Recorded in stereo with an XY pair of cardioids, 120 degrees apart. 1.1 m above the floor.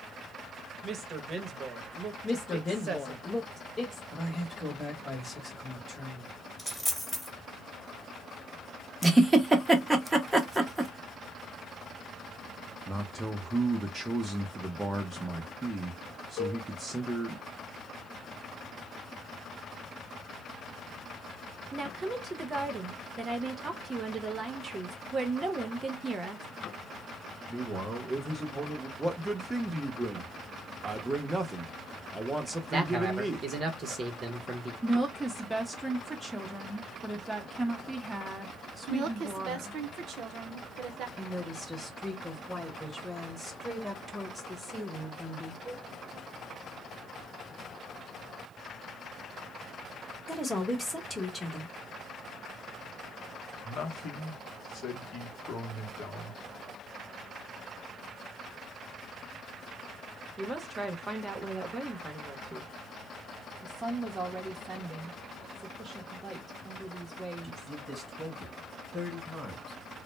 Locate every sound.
0.8 s a woman speaking: 40° right, 0.7 m
2.2 s a woman speaking: 25° left, 0.6 m
4.1 s a man speaking: 15° left, 1.0 m
6.6 s a dropped coin: straight ahead, 1.1 m
9.0 s a giggle: 10° right, 0.6 m
12.9 s a man speaking: 20° right, 0.5 m
16.4 s a cowbell: 65° left, 0.5 m
21.7 s a woman speaking: 30° right, 0.7 m
27.5 s a man speaking: 25° right, 0.7 m
29.0 s a man speaking: 20° right, 0.6 m
32.7 s a man speaking: 35° right, 0.6 m
34.8 s a woman speaking: 10° right, 0.6 m
38.9 s a woman speaking: 65° right, 0.6 m
41.2 s a woman speaking: 5° right, 1.1 m
45.6 s a cowbell: 15° right, 1.2 m
50.3 s a woman speaking: 10° left, 0.9 m
53.6 s a man speaking: 60° left, 0.8 m
60.4 s a woman speaking: 20° right, 0.7 m
63.6 s a woman speaking: 20° right, 0.7 m
67.4 s a man speaking: 10° right, 1.2 m